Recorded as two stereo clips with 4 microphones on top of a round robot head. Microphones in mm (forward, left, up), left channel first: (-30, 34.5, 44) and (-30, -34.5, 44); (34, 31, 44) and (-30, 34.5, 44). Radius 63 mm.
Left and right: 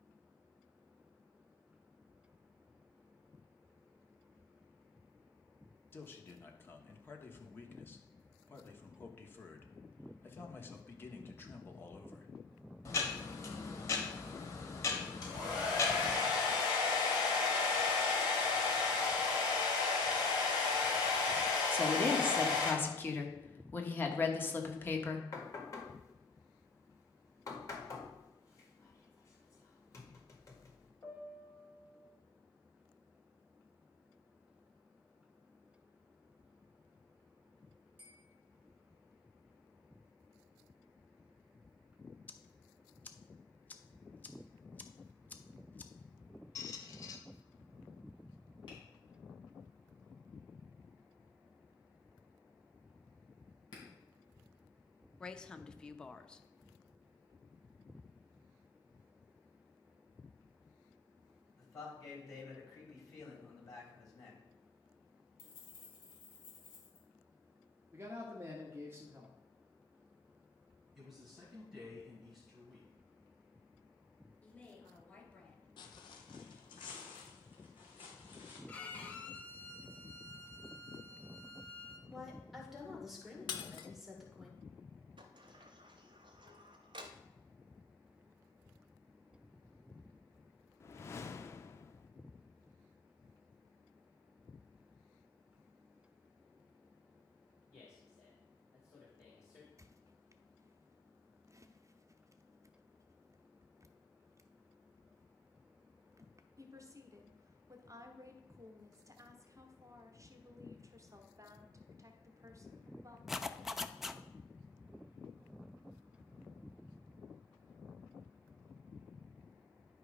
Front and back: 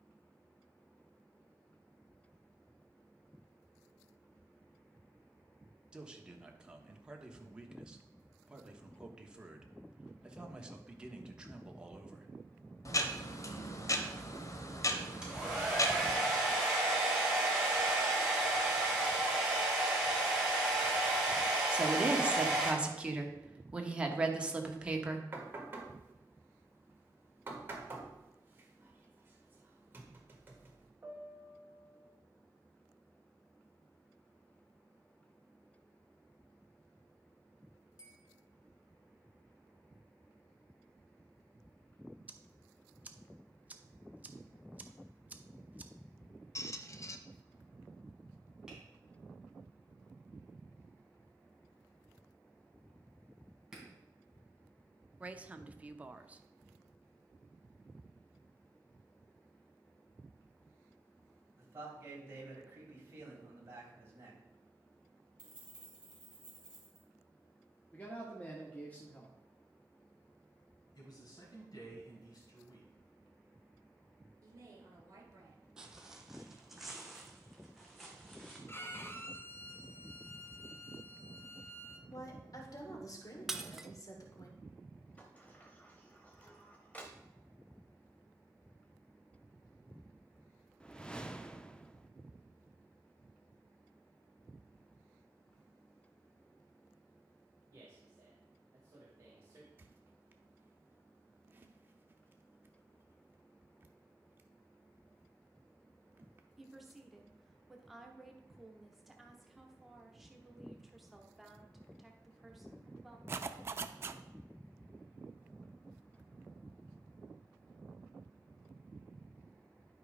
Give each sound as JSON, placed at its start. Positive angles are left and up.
{"t": 5.9, "sound": "a man speaking", "azimuth_deg": 110, "distance_m": 1.2}
{"t": 12.8, "sound": "ticking", "azimuth_deg": 30, "distance_m": 0.9}
{"t": 15.2, "sound": "a hair dryer", "azimuth_deg": 100, "distance_m": 4.5}
{"t": 21.7, "sound": "a woman speaking", "azimuth_deg": 120, "distance_m": 1.3}
{"t": 25.3, "sound": "knocking", "azimuth_deg": 125, "distance_m": 2.0}
{"t": 31.0, "sound": "a piano", "azimuth_deg": 135, "distance_m": 1.4}
{"t": 38.0, "sound": "a bell", "azimuth_deg": -25, "distance_m": 1.6}
{"t": 42.3, "sound": "ticking", "azimuth_deg": 135, "distance_m": 0.8}
{"t": 46.5, "sound": "a squeak", "azimuth_deg": 35, "distance_m": 0.6}
{"t": 48.7, "sound": "tapping", "azimuth_deg": 95, "distance_m": 3.5}
{"t": 55.2, "sound": "a woman speaking", "azimuth_deg": 150, "distance_m": 0.7}
{"t": 61.6, "sound": "a man speaking", "azimuth_deg": 130, "distance_m": 3.5}
{"t": 65.4, "sound": "keys jangling", "azimuth_deg": 100, "distance_m": 2.5}
{"t": 67.9, "sound": "a man speaking", "azimuth_deg": -60, "distance_m": 1.1}
{"t": 71.0, "sound": "a man speaking", "azimuth_deg": 0, "distance_m": 3.5}
{"t": 74.4, "sound": "a woman speaking", "azimuth_deg": 155, "distance_m": 3.0}
{"t": 75.8, "sound": "footsteps", "azimuth_deg": 100, "distance_m": 0.9}
{"t": 78.7, "sound": "a violin", "azimuth_deg": 25, "distance_m": 1.0}
{"t": 82.1, "sound": "a woman speaking", "azimuth_deg": -5, "distance_m": 1.7}
{"t": 83.5, "sound": "breaking glass", "azimuth_deg": 90, "distance_m": 0.6}
{"t": 85.2, "sound": "a sliding door", "azimuth_deg": -75, "distance_m": 0.7}
{"t": 90.8, "sound": "a whoosh", "azimuth_deg": 65, "distance_m": 0.6}
{"t": 97.7, "sound": "a man speaking", "azimuth_deg": 135, "distance_m": 2.0}
{"t": 99.8, "sound": "a squeak", "azimuth_deg": -130, "distance_m": 0.7}
{"t": 106.6, "sound": "a woman speaking", "azimuth_deg": -95, "distance_m": 1.0}
{"t": 113.3, "sound": "a zipper", "azimuth_deg": -175, "distance_m": 0.5}